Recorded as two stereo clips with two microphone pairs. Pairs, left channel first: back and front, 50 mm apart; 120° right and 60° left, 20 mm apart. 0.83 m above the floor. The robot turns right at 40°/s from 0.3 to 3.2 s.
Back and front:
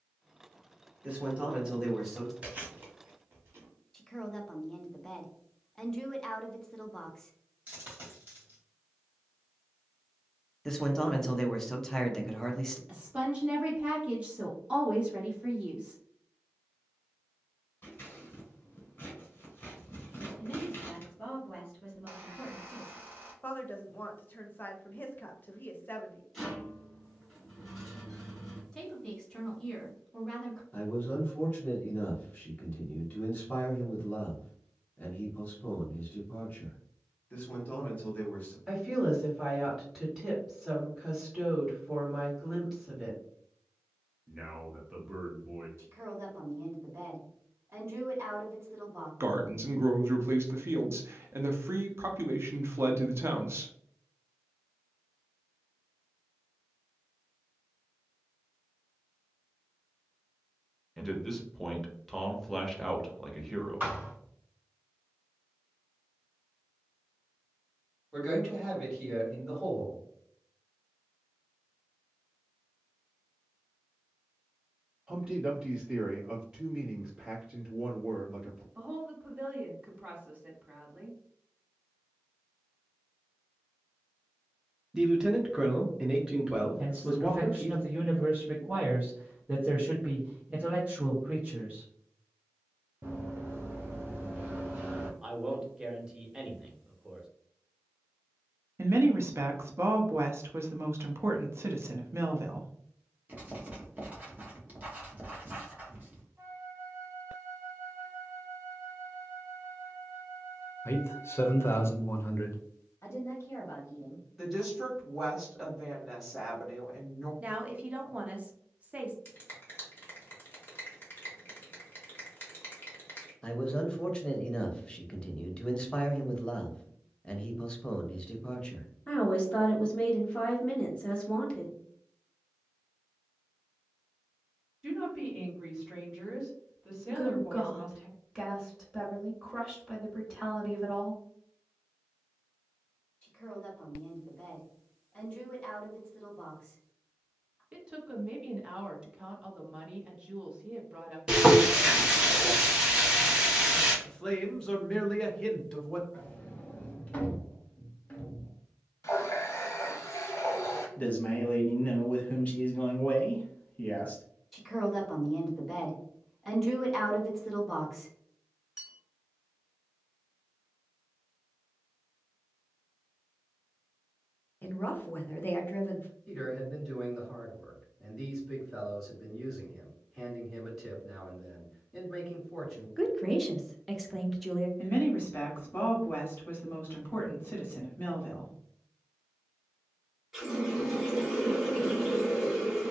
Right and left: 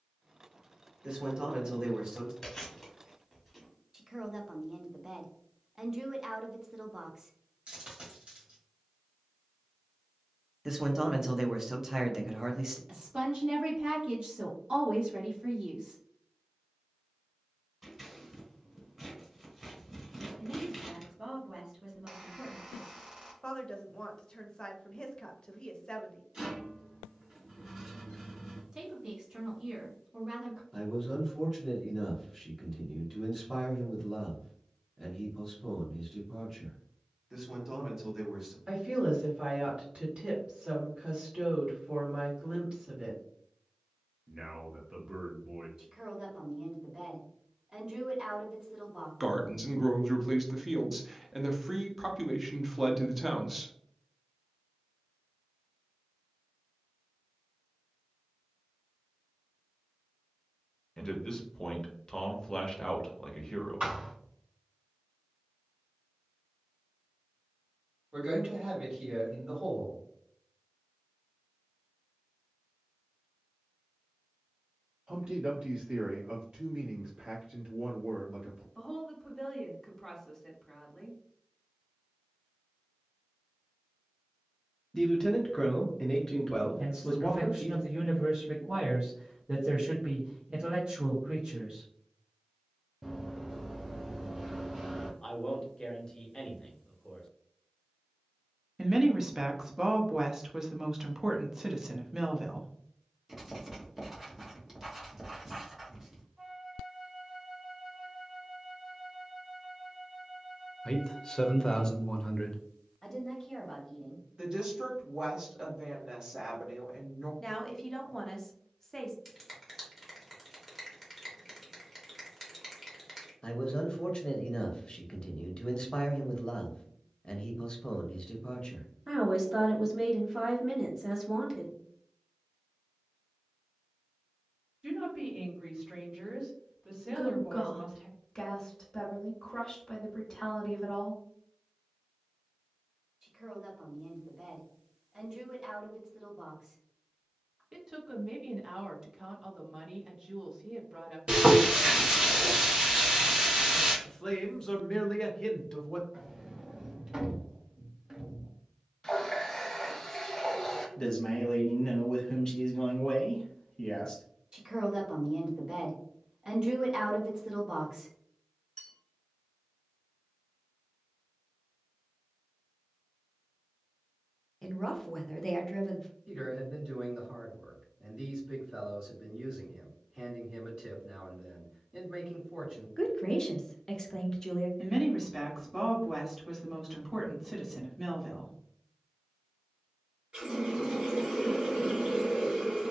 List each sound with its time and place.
1.0 s a man speaking: 40° left, 1.0 m; by 2.3 s 95° left, 1.0 m
2.4 s chewing: 55° right, 1.1 m; by 3.7 s 25° right, 1.1 m
3.9 s a woman speaking: 105° left, 0.5 m
7.7 s a dropped coin: 55° left, 1.6 m
10.7 s a man speaking: 105° left, 0.5 m
12.9 s a woman speaking: 65° left, 1.2 m
17.8 s scissors: 135° left, 1.4 m
20.4 s a woman speaking: 110° left, 0.9 m
21.9 s a squeak: 35° left, 1.1 m
23.4 s a woman speaking: 150° right, 0.6 m
26.3 s a rattle: 100° left, 1.7 m
28.7 s a woman speaking: 105° left, 1.1 m
30.7 s a man speaking: 130° left, 0.8 m
37.3 s a man speaking: 125° left, 1.1 m
38.7 s a woman speaking: 85° left, 1.9 m
44.3 s a man speaking: 75° left, 0.7 m
45.8 s a woman speaking: 20° left, 1.4 m
49.2 s a man speaking: 20° right, 0.6 m
61.0 s a man speaking: 100° right, 0.7 m
63.8 s a thud: 60° left, 1.5 m
68.1 s a man speaking: 85° left, 1.8 m
75.1 s a man speaking: 70° left, 1.3 m
78.8 s a woman speaking: 35° right, 1.1 m
84.9 s a man speaking: 70° right, 0.5 m
86.8 s a man speaking: 60° left, 0.8 m
93.0 s running footsteps: 5° right, 1.3 m; by 95.1 s 55° left, 1.5 m
95.2 s a man speaking: 75° right, 0.8 m
98.8 s a woman speaking: straight ahead, 0.6 m
103.3 s writing: 10° left, 0.9 m
106.4 s a flute: 10° left, 1.7 m
110.8 s a man speaking: 170° right, 0.5 m
113.0 s a woman speaking: 155° left, 1.0 m
114.4 s a woman speaking: 95° left, 1.5 m
117.4 s a woman speaking: 55° right, 0.6 m
119.2 s a finger snap: 140° left, 1.1 m
123.4 s a man speaking: 120° right, 0.6 m
129.1 s a woman speaking: 120° left, 0.9 m
134.8 s a woman speaking: 70° left, 1.9 m
137.1 s a woman speaking: 75° right, 1.0 m
143.2 s a woman speaking: 115° left, 1.4 m
147.7 s a woman speaking: 50° left, 0.7 m
151.3 s frying: 70° left, 1.2 m
154.1 s a man speaking: 125° right, 0.6 m
156.1 s a sliding door: 120° left, 0.7 m
159.0 s a running tap: 175° left, 0.7 m
161.0 s a man speaking: 145° right, 0.8 m
164.5 s a woman speaking: 90° left, 1.1 m
168.8 s a bell: 80° right, 0.6 m
174.6 s a woman speaking: 170° left, 0.6 m
176.3 s a man speaking: 90° left, 2.0 m
183.0 s a woman speaking: 95° right, 0.5 m
184.8 s a woman speaking: 140° left, 1.4 m
190.3 s a running tap: 80° left, 1.2 m